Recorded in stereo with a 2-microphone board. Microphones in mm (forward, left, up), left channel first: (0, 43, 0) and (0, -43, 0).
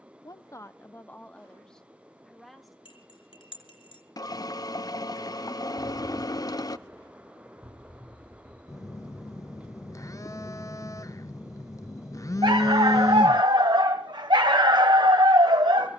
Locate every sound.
0.2 s a woman speaking: 45° left (ahead or behind), 0.7 m; by 2.8 s centre (ahead or behind), 2 m
2.9 s cutlery clinking: 75° left (ahead or behind), 3.5 m
4.2 s a drill: 45° left (ahead or behind), 0.5 m
5.8 s an explosion: 5° right (ahead or behind), 1.2 m
8.7 s a phone buzzing: 40° left (ahead or behind), 0.5 m
12.4 s a dog barking: 60° right (ahead or behind), 1.7 m